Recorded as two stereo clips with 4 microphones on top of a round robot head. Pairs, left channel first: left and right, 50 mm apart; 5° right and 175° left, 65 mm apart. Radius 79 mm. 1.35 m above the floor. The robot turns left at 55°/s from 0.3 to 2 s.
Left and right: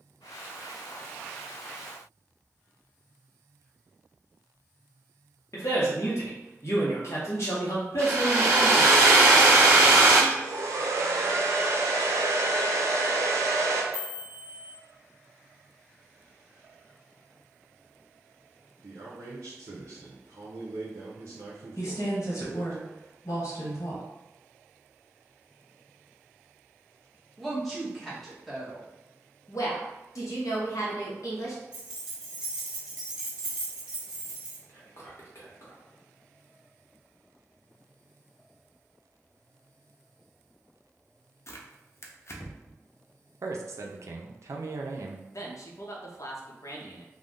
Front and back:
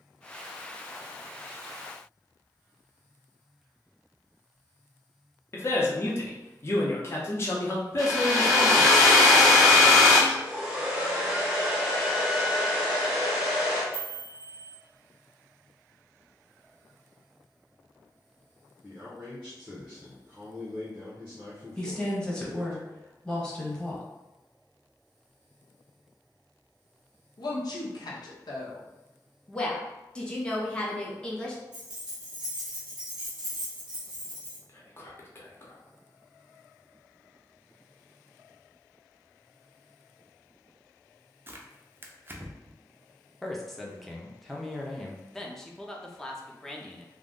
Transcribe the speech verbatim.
If there's a mutiny, you and your captain shall be held personally. The outraged citizen calmly laid down his knife and he stands, as it were, lost in thought. Won't you catch it, though? Well, did you know we have a new English? First, said the king, tell me your name. Then she pulled out the flask with brandy in it.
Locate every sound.
5.5 s a man speaking: 50° left, 0.7 m
8.0 s a hair dryer: 45° right, 1.0 m
10.3 s a hair dryer: 105° right, 0.5 m
13.9 s a chime: 45° right, 0.6 m
18.8 s a man speaking: 95° right, 0.6 m
21.8 s a woman speaking: 75° left, 1.2 m
27.4 s a woman speaking: straight ahead, 0.9 m
29.5 s a woman speaking: 75° left, 0.6 m
31.7 s keys jangling: 165° right, 0.6 m
34.7 s whispering: 50° left, 0.9 m
41.5 s tearing paper: 120° left, 0.5 m
43.4 s a man speaking: 90° right, 0.5 m
45.3 s a man speaking: 80° left, 0.6 m